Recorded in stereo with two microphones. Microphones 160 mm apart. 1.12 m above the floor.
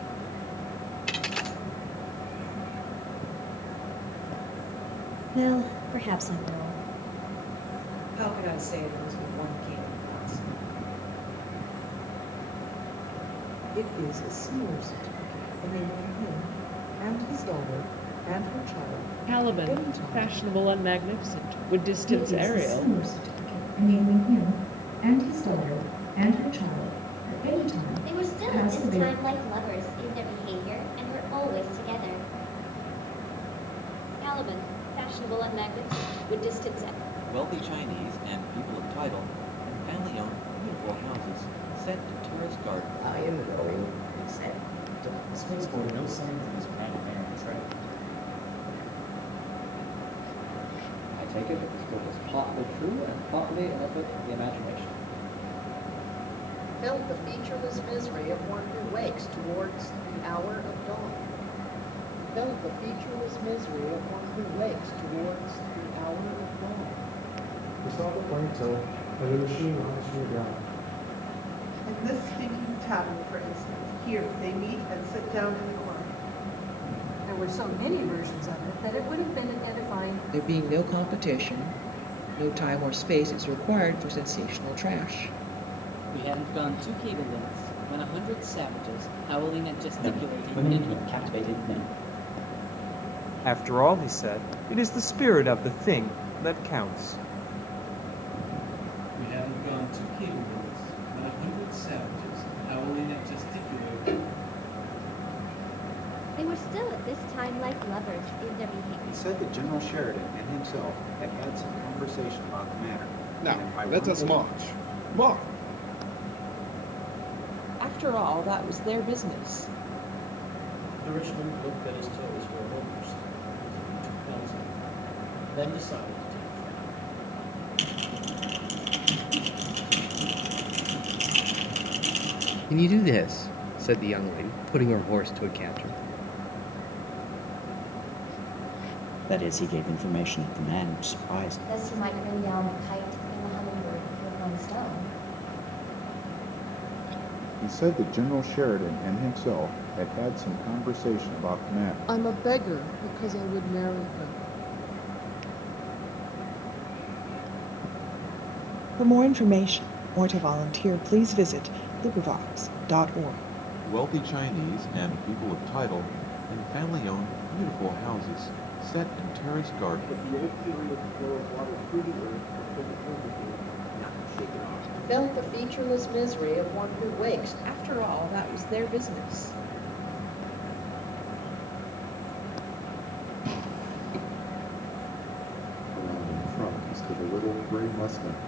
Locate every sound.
1.1 s a dropped coin: 5° left (ahead or behind), 1.5 m
5.3 s a woman speaking: 40° right (ahead or behind), 1.7 m
8.2 s a woman speaking: 70° right (ahead or behind), 6 m
13.8 s a woman speaking: 15° right (ahead or behind), 3.5 m
19.3 s a woman speaking: 55° right (ahead or behind), 1.0 m
22.1 s a woman speaking: 85° right, 9 m
28.1 s a woman speaking: 35° right (ahead or behind), 6.5 m
34.2 s a woman speaking: 35° left (ahead or behind), 3.5 m
35.9 s a snare drum: 5° right (ahead or behind), 4 m
37.3 s a man speaking: 40° right (ahead or behind), 2.0 m
42.9 s a man speaking: 80° right, 4 m
45.3 s a man speaking: 25° right (ahead or behind), 6 m
51.1 s a man speaking: 70° right (ahead or behind), 1.8 m
56.7 s a woman speaking: 5° left (ahead or behind), 4.5 m
62.2 s a woman speaking: 55° right (ahead or behind), 3 m
67.8 s a man speaking: 25° right (ahead or behind), 4.5 m
71.9 s a woman speaking: 15° right (ahead or behind), 7.5 m
77.3 s a woman speaking: 20° right (ahead or behind), 4 m
80.3 s a woman speaking: 80° right, 1.3 m
86.1 s a man speaking: 35° right (ahead or behind), 2 m
90.0 s a man speaking: 30° left (ahead or behind), 5 m
93.4 s a man speaking: 15° left (ahead or behind), 0.7 m
99.2 s a man speaking: 70° right (ahead or behind), 7 m
104.1 s a piano: 60° left (ahead or behind), 1.8 m
106.4 s a woman speaking: centre (ahead or behind), 0.9 m
109.1 s a man speaking: 10° right (ahead or behind), 3 m
113.4 s a man speaking: 60° right (ahead or behind), 0.8 m
117.8 s a woman speaking: 35° right (ahead or behind), 1.2 m
121.0 s a man speaking: 15° right (ahead or behind), 5.5 m
127.8 s typing on a keyboard: 50° right (ahead or behind), 2 m
132.7 s a man speaking: 70° left (ahead or behind), 0.6 m
139.3 s a man speaking: 45° left (ahead or behind), 1.1 m
141.7 s a woman speaking: 25° left (ahead or behind), 4.5 m
147.6 s a man speaking: 20° right (ahead or behind), 0.7 m
152.1 s a woman speaking: 25° left (ahead or behind), 0.7 m
159.0 s a woman speaking: 45° right (ahead or behind), 0.7 m
163.9 s a man speaking: 25° left (ahead or behind), 1.0 m
170.1 s a man speaking: 15° left (ahead or behind), 2.5 m
174.9 s a woman speaking: 40° left (ahead or behind), 3 m
177.7 s a woman speaking: 60° right (ahead or behind), 1.7 m
183.4 s tearing paper: 60° right (ahead or behind), 3.5 m
185.9 s a man speaking: 15° left (ahead or behind), 2 m